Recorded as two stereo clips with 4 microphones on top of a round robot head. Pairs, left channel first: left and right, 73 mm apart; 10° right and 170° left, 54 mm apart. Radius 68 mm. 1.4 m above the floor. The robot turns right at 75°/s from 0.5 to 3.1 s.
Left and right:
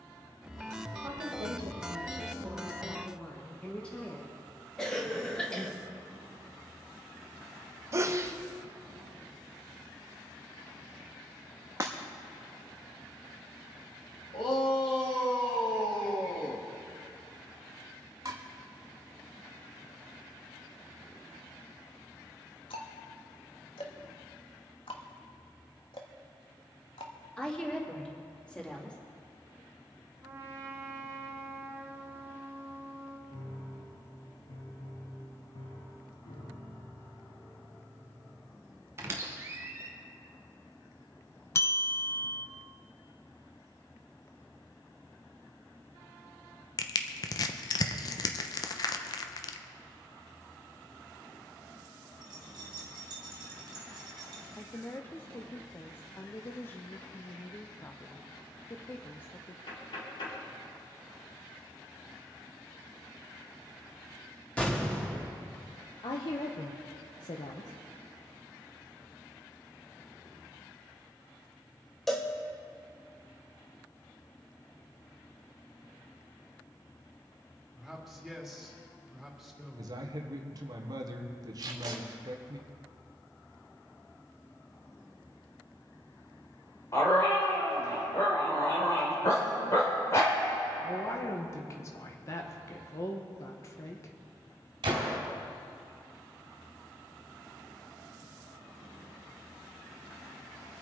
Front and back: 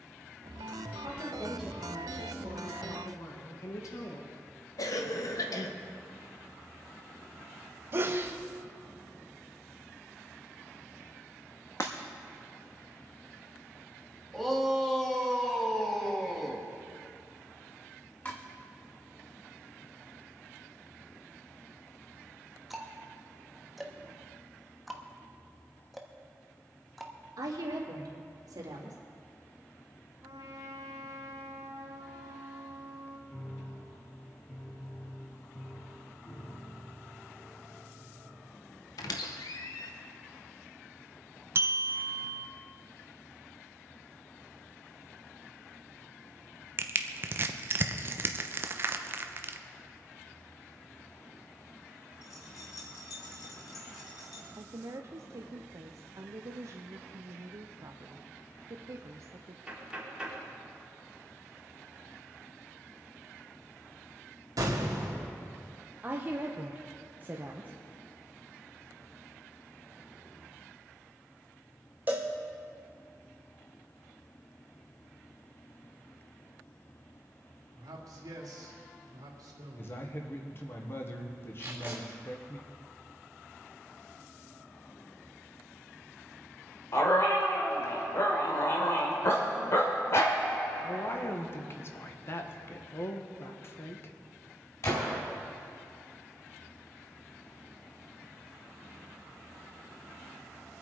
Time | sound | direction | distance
1.0 | a woman speaking | 140° right | 1.4 m
4.8 | a cough | 5° left | 1.4 m
7.9 | a sneeze | 140° right | 1.2 m
11.8 | breaking glass | 40° right | 0.8 m
14.3 | a shout | 80° left | 2.5 m
18.2 | dishes clattering | 75° right | 0.6 m
22.7 | ticking | 85° left | 1.0 m
27.4 | a woman speaking | 170° left | 2.5 m
30.2 | a trumpet | 150° right | 1.6 m
33.3 | a piano | 50° left | 4.5 m
39.0 | a squeak | 25° right | 0.8 m
41.5 | a bell | 140° left | 0.5 m
46.8 | crushing | 125° left | 0.8 m
52.2 | keys jangling | 45° right | 1.6 m
54.6 | a woman speaking | 150° left | 0.7 m
59.7 | knocking | 100° left | 4 m
64.6 | an explosion | 165° left | 2.5 m
66.0 | a woman speaking | 115° left | 1.0 m
72.1 | a cowbell | 170° left | 0.7 m
77.8 | a man speaking | straight behind | 2.5 m
79.8 | a man speaking | 55° right | 1.4 m
81.6 | tape being pulled | 120° right | 1.6 m
86.9 | a dog barking | 30° left | 2 m
90.8 | a woman speaking | 35° left | 1.4 m
94.8 | a gunshot | 55° right | 4.5 m